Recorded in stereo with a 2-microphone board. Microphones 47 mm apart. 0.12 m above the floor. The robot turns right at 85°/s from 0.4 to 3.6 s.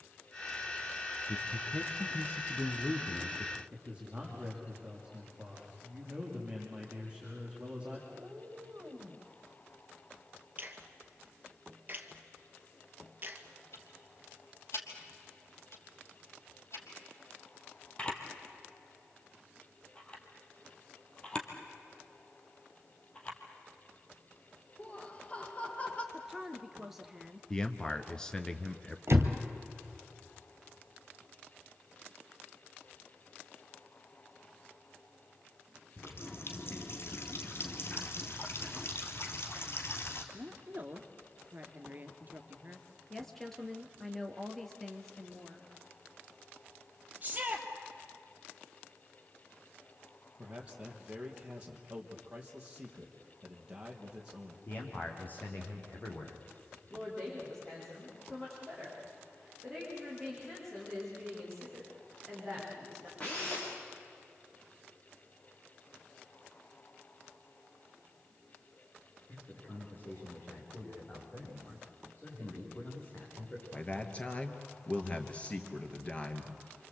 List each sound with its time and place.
1.3 s a man speaking: 35° right, 2.5 m; by 3.6 s 165° left, 2.5 m
3.7 s a man speaking: 20° right (ahead or behind), 6 m
8.1 s a cat meowing: 45° right (ahead or behind), 3.5 m
10.6 s a finger snap: 40° right (ahead or behind), 2 m
13.7 s ticking: 65° left (ahead or behind), 3 m
18.0 s a camera shutter: 25° left (ahead or behind), 3 m
24.8 s laughter: 30° left (ahead or behind), 2 m
26.1 s a woman speaking: 5° right (ahead or behind), 1.6 m
27.5 s a man speaking: 15° left (ahead or behind), 1.5 m
29.1 s a door slam: 60° right (ahead or behind), 2 m
36.0 s a running tap: 60° left (ahead or behind), 2 m
40.3 s a woman speaking: 40° right (ahead or behind), 1.9 m
43.1 s a woman speaking: 5° left (ahead or behind), 2.5 m
47.2 s a shout: 30° right (ahead or behind), 4 m
50.4 s a man speaking: 20° right (ahead or behind), 3.5 m
54.7 s a man speaking: 40° left (ahead or behind), 6 m
56.9 s a woman speaking: 10° left (ahead or behind), 8.5 m
63.2 s a drill: 30° left (ahead or behind), 8 m
69.3 s a man speaking: 45° left (ahead or behind), 9.5 m
73.7 s a man speaking: 25° left (ahead or behind), 2.5 m